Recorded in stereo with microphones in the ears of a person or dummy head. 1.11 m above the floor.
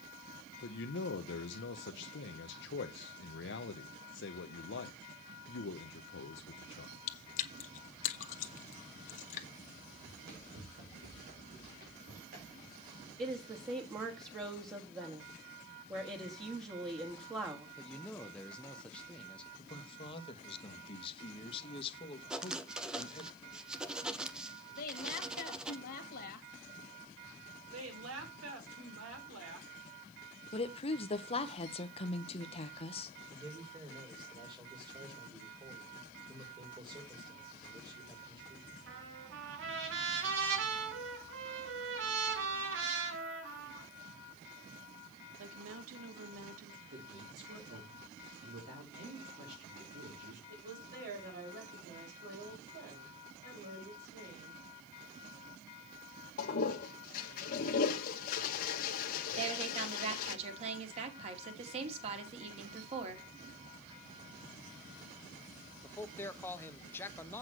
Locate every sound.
0.6 s a man speaking: 60° left (ahead or behind), 0.7 m
7.1 s chewing: 45° left (ahead or behind), 1.5 m
10.0 s running footsteps: 70° right (ahead or behind), 5 m; by 13.1 s 35° right (ahead or behind), 5 m
13.2 s a woman speaking: 20° right (ahead or behind), 1.9 m
17.8 s a man speaking: 5° left (ahead or behind), 0.7 m
19.6 s a man speaking: 30° left (ahead or behind), 1.2 m
22.3 s writing: 5° right (ahead or behind), 0.8 m
24.8 s a woman speaking: 55° left (ahead or behind), 2 m
27.7 s a woman speaking: 85° right, 3 m
30.5 s a woman speaking: 30° left (ahead or behind), 0.9 m
33.3 s a man speaking: 25° right (ahead or behind), 3.5 m
38.9 s a trumpet: 75° right (ahead or behind), 3.5 m
45.4 s a woman speaking: 70° right (ahead or behind), 1.6 m
46.8 s a man speaking: 50° right (ahead or behind), 4 m
50.5 s a woman speaking: 60° right (ahead or behind), 6 m
56.4 s a toilet flushing: 50° left (ahead or behind), 1.3 m
59.4 s a woman speaking: 35° right (ahead or behind), 2.5 m
65.8 s a man speaking: 15° left (ahead or behind), 0.8 m